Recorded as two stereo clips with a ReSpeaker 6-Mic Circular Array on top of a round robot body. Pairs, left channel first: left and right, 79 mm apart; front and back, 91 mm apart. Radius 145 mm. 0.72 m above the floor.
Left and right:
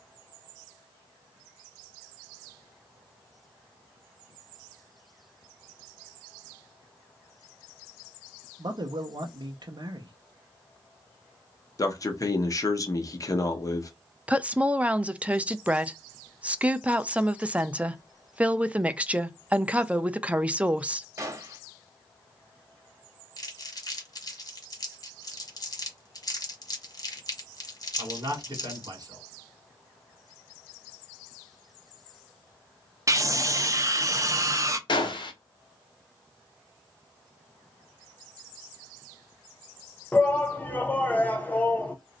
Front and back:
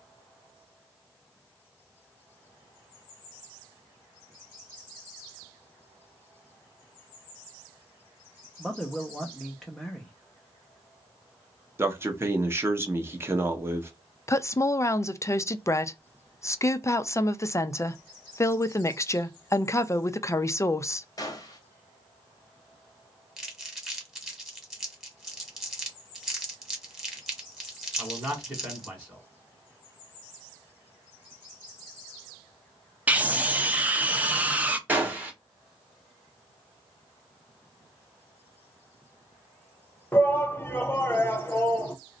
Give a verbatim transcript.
Mother will want me to marry. Doctor Payne assures me he cannot live. Put small rounds of toasted bread, scoop out some of the centre, fill with the mixture and cover with the curry sauce. I will not defend myself.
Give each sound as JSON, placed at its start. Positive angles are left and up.
{"t": 8.6, "sound": "a man speaking", "azimuth_deg": -85, "distance_m": 0.8}
{"t": 11.8, "sound": "a man speaking", "azimuth_deg": 125, "distance_m": 0.9}
{"t": 14.3, "sound": "a woman speaking", "azimuth_deg": -25, "distance_m": 0.5}
{"t": 21.2, "sound": "a gunshot", "azimuth_deg": -40, "distance_m": 1.0}
{"t": 23.4, "sound": "crumpling", "azimuth_deg": 95, "distance_m": 1.5}
{"t": 28.0, "sound": "a man speaking", "azimuth_deg": -90, "distance_m": 1.5}
{"t": 33.1, "sound": "a scream", "azimuth_deg": -115, "distance_m": 0.9}
{"t": 34.9, "sound": "a gunshot", "azimuth_deg": 110, "distance_m": 0.9}
{"t": 40.1, "sound": "a shout", "azimuth_deg": 40, "distance_m": 0.9}